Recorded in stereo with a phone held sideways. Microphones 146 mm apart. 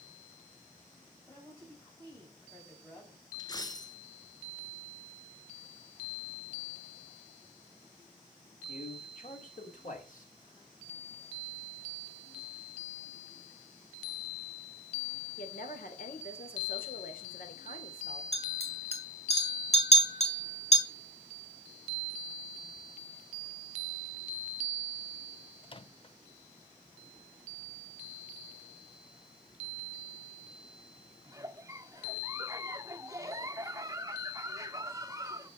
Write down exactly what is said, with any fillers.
But I want to be queen, cried their brother. You've charged them twice. He had never had any business or social relations of any kind with Stahl.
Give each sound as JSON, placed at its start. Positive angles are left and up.
{"t": 1.3, "sound": "a woman speaking", "side_deg": 10, "distance_m": 5.5}
{"t": 3.4, "sound": "a dropped coin", "side_deg": 25, "distance_m": 1.0}
{"t": 8.7, "sound": "a man speaking", "side_deg": 70, "distance_m": 4.0}
{"t": 15.4, "sound": "a woman speaking", "side_deg": 80, "distance_m": 2.5}
{"t": 18.3, "sound": "a clink", "side_deg": 50, "distance_m": 2.5}
{"t": 25.6, "sound": "a microwave", "side_deg": 35, "distance_m": 0.6}
{"t": 31.2, "sound": "a giggle", "side_deg": -20, "distance_m": 0.6}